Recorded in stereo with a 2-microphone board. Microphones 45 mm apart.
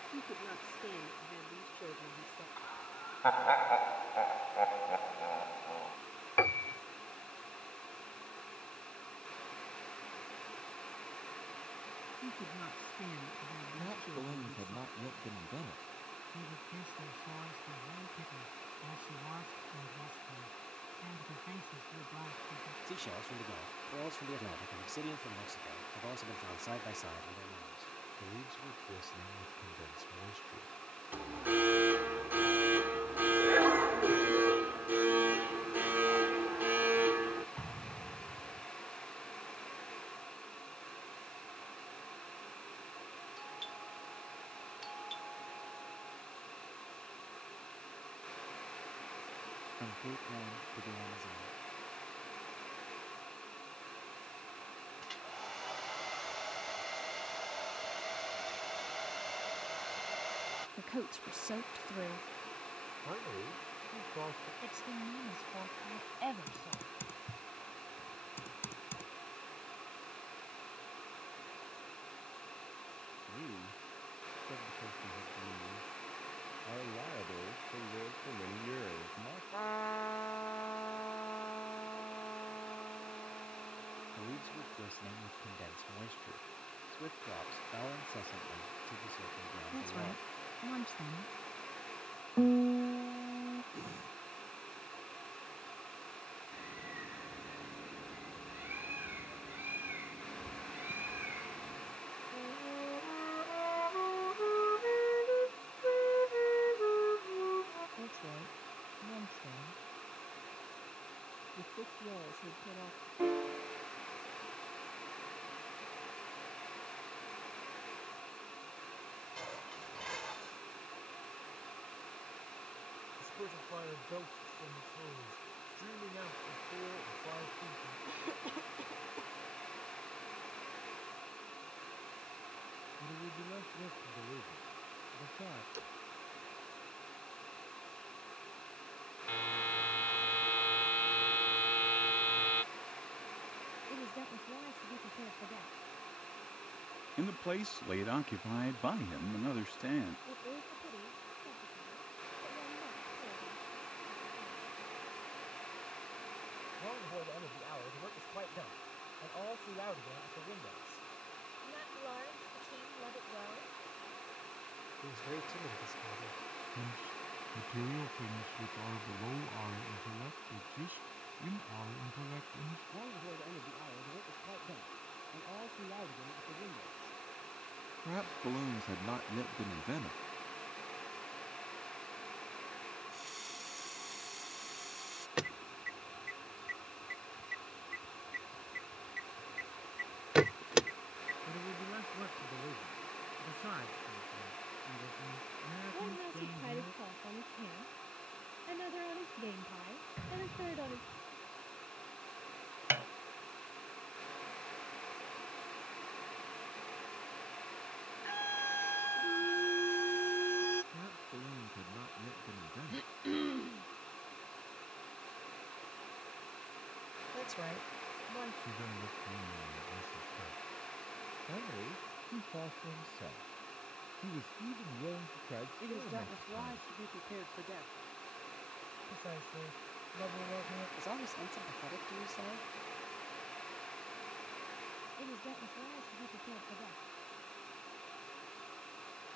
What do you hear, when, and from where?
0.1 s a woman speaking: 15° left (ahead or behind); by 2.5 s 50° left (ahead or behind)
2.6 s laughter: 50° left (ahead or behind)
6.4 s a piano: 60° left (ahead or behind)
12.2 s a woman speaking: 35° left (ahead or behind)
13.8 s a man speaking: 10° right (ahead or behind)
16.3 s a man speaking: 30° right (ahead or behind)
22.9 s a man speaking: centre (ahead or behind)
28.2 s a man speaking: 10° right (ahead or behind)
31.1 s an alarm: 45° right (ahead or behind)
37.6 s an explosion: 25° left (ahead or behind)
43.4 s a doorbell: centre (ahead or behind)
49.8 s a man speaking: 5° left (ahead or behind)
55.0 s a hair dryer: 10° left (ahead or behind)
60.8 s a woman speaking: 20° right (ahead or behind)
63.0 s a man speaking: 45° right (ahead or behind)
64.6 s a woman speaking: 20° right (ahead or behind)
66.5 s typing on a keyboard: 65° left (ahead or behind)
73.3 s a man speaking: 15° left (ahead or behind)
79.5 s a trumpet: 70° left (ahead or behind)
84.2 s a man speaking: 35° left (ahead or behind)
89.7 s a woman speaking: 30° left (ahead or behind)
92.4 s a guitar: 15° left (ahead or behind)
93.7 s a whoosh: 75° right (ahead or behind)
96.5 s a bird: 45° right (ahead or behind)
102.3 s a flute: 70° left (ahead or behind)
108.0 s a woman speaking: 55° right (ahead or behind)
111.6 s a woman speaking: 80° left
113.2 s a piano: 50° right (ahead or behind)
119.4 s dishes clattering: 20° left (ahead or behind)
123.2 s a man speaking: 65° right (ahead or behind)
128.1 s a cough: 40° right (ahead or behind)
133.0 s a man speaking: 35° left (ahead or behind)
135.7 s a splash: 80° right
139.3 s a buzzer: 50° left (ahead or behind)
143.9 s a woman speaking: 55° left (ahead or behind)
147.2 s a man speaking: 10° left (ahead or behind)
150.3 s a woman speaking: 10° left (ahead or behind)
156.8 s a man speaking: 70° left (ahead or behind)
161.6 s a woman speaking: 15° right (ahead or behind)
165.0 s a man speaking: 15° left (ahead or behind)
166.8 s a man speaking: 45° right (ahead or behind)
172.9 s a man speaking: 70° right (ahead or behind)
178.1 s a man speaking: 15° right (ahead or behind)
183.1 s a running tap: centre (ahead or behind)
185.4 s an alarm: 20° right (ahead or behind)
191.5 s a man speaking: 50° right (ahead or behind)
195.9 s a woman speaking: 55° right (ahead or behind)
200.2 s an explosion: 15° left (ahead or behind)
202.9 s a snare drum: 65° right (ahead or behind)
208.2 s a scream: 60° left (ahead or behind)
210.9 s a man speaking: 75° right (ahead or behind)
212.9 s throat clearing: 10° left (ahead or behind)
217.3 s a woman speaking: 5° left (ahead or behind)
218.7 s a man speaking: 75° left (ahead or behind)
221.5 s a man speaking: 20° left (ahead or behind)
225.8 s a woman speaking: 45° right (ahead or behind)
229.1 s a woman speaking: 40° right (ahead or behind)
231.0 s a man speaking: centre (ahead or behind)
235.2 s a woman speaking: 65° left (ahead or behind)